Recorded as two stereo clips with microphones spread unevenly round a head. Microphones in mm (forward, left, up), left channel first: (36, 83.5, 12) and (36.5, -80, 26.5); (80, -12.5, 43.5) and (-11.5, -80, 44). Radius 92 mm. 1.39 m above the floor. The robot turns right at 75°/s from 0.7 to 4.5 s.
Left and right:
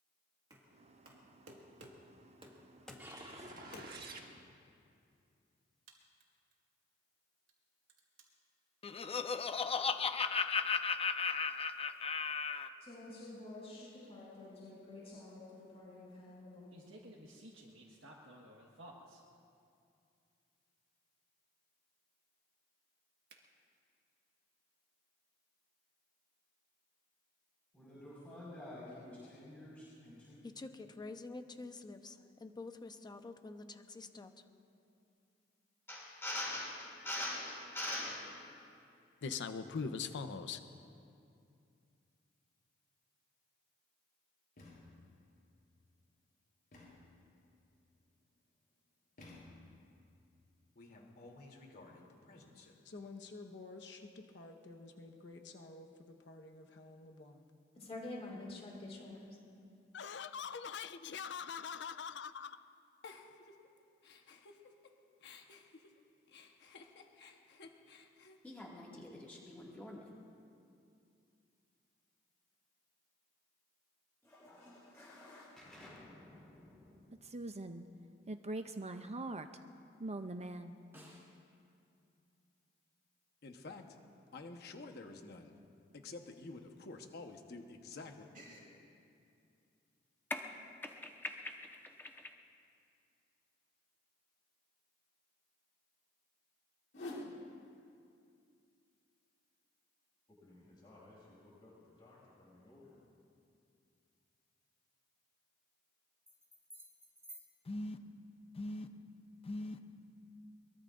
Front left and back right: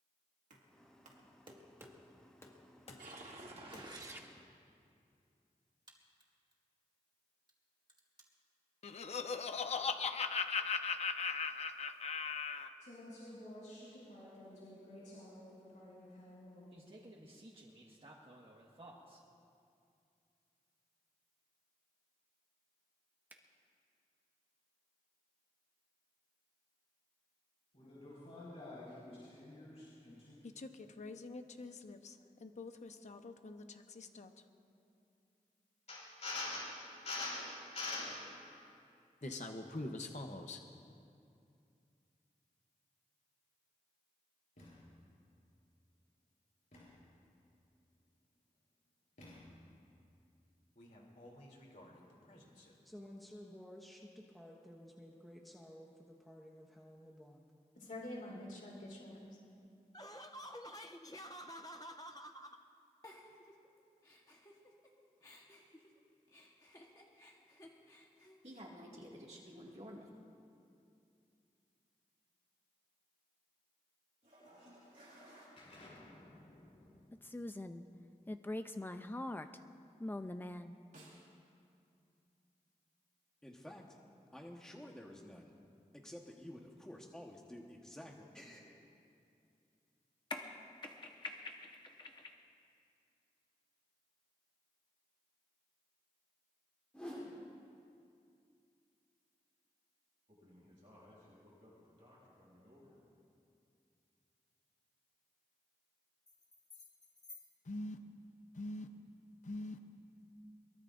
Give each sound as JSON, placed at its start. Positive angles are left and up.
{"t": 0.5, "sound": "knocking", "azimuth_deg": -160, "distance_m": 1.8}
{"t": 3.0, "sound": "a whoosh", "azimuth_deg": -165, "distance_m": 1.4}
{"t": 5.9, "sound": "a crack", "azimuth_deg": -95, "distance_m": 2.5}
{"t": 8.8, "sound": "laughter", "azimuth_deg": 45, "distance_m": 0.8}
{"t": 12.8, "sound": "a woman speaking", "azimuth_deg": 35, "distance_m": 6.5}
{"t": 16.7, "sound": "a man speaking", "azimuth_deg": -105, "distance_m": 1.6}
{"t": 23.3, "sound": "a finger snap", "azimuth_deg": -70, "distance_m": 1.6}
{"t": 27.7, "sound": "a man speaking", "azimuth_deg": 10, "distance_m": 5.0}
{"t": 30.4, "sound": "a woman speaking", "azimuth_deg": 25, "distance_m": 1.0}
{"t": 35.9, "sound": "a drill", "azimuth_deg": 15, "distance_m": 5.5}
{"t": 39.2, "sound": "a man speaking", "azimuth_deg": 80, "distance_m": 0.8}
{"t": 44.6, "sound": "a thud", "azimuth_deg": 60, "distance_m": 7.0}
{"t": 50.8, "sound": "a man speaking", "azimuth_deg": 65, "distance_m": 3.0}
{"t": 52.9, "sound": "a woman speaking", "azimuth_deg": 125, "distance_m": 1.2}
{"t": 57.8, "sound": "a woman speaking", "azimuth_deg": 35, "distance_m": 4.0}
{"t": 59.9, "sound": "laughter", "azimuth_deg": 105, "distance_m": 0.5}
{"t": 63.0, "sound": "a giggle", "azimuth_deg": 100, "distance_m": 1.2}
{"t": 68.4, "sound": "a woman speaking", "azimuth_deg": 175, "distance_m": 2.0}
{"t": 74.2, "sound": "a toilet flushing", "azimuth_deg": 170, "distance_m": 4.5}
{"t": 75.6, "sound": "an explosion", "azimuth_deg": 5, "distance_m": 6.5}
{"t": 77.1, "sound": "a woman speaking", "azimuth_deg": -35, "distance_m": 0.6}
{"t": 80.9, "sound": "a snare drum", "azimuth_deg": -170, "distance_m": 3.0}
{"t": 83.4, "sound": "a man speaking", "azimuth_deg": 120, "distance_m": 1.2}
{"t": 88.3, "sound": "a gasp", "azimuth_deg": -50, "distance_m": 4.0}
{"t": 90.3, "sound": "a crack", "azimuth_deg": 15, "distance_m": 1.0}
{"t": 96.9, "sound": "a whoosh", "azimuth_deg": 120, "distance_m": 3.5}
{"t": 100.3, "sound": "a man speaking", "azimuth_deg": 160, "distance_m": 7.0}
{"t": 106.3, "sound": "a bell", "azimuth_deg": -15, "distance_m": 5.5}
{"t": 107.7, "sound": "a phone buzzing", "azimuth_deg": 35, "distance_m": 0.7}